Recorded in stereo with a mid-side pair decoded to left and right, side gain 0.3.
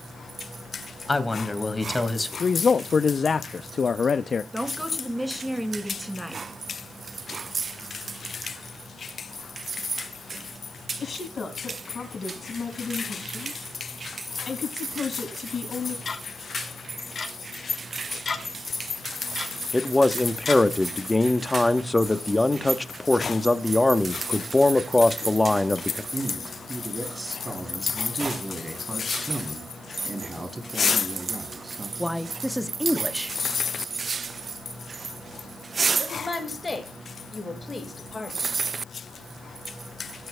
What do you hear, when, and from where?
1.1 s a man speaking: 20° left, 2.0 m
2.4 s a man speaking: 50° left, 0.5 m
4.5 s a woman speaking: 15° right, 5 m
11.0 s a woman speaking: 50° left, 5 m
16.1 s ticking: 50° left, 5.5 m
19.7 s a man speaking: 15° left, 1.1 m
26.1 s a man speaking: 30° right, 3 m
32.0 s a man speaking: straight ahead, 1.0 m
36.0 s a woman speaking: 20° left, 7 m